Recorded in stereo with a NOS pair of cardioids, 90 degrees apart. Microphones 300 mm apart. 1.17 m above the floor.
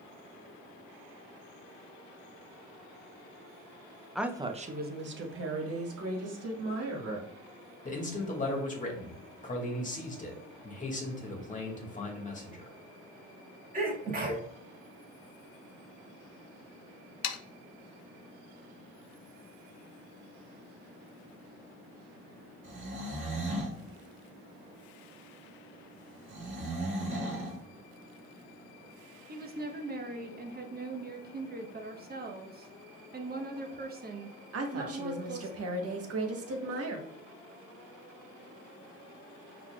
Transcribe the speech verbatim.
I thought she was Mister Paraday's greatest admirer. The instant the letter was written, Carlini seized it and hastened to the plane to find a messenger. He was never married and had no near kindred but ourselves, and one other person. I thought she was Mister Paraday's greatest admirer.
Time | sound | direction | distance
4.2 | a woman speaking | straight ahead | 0.7 m
7.8 | a man speaking | 25° left | 1.8 m
13.7 | a sneeze | 30° right | 2 m
17.2 | sawing | 60° left | 0.6 m
22.6 | snoring | 45° right | 2.0 m
29.3 | a woman speaking | 30° right | 1.2 m
34.5 | a woman speaking | 50° right | 1.4 m